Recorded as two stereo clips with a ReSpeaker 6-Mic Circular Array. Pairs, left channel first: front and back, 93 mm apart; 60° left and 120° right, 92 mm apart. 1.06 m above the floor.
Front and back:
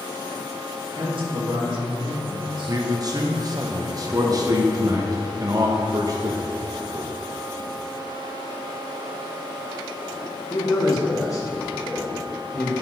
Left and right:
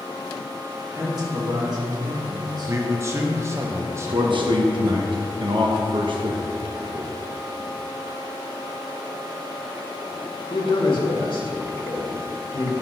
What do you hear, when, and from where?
0.9 s a man speaking: 160° right, 3 m
2.7 s a man speaking: 165° right, 0.8 m
4.1 s a man speaking: 135° right, 1.0 m
10.5 s a man speaking: 50° left, 1.7 m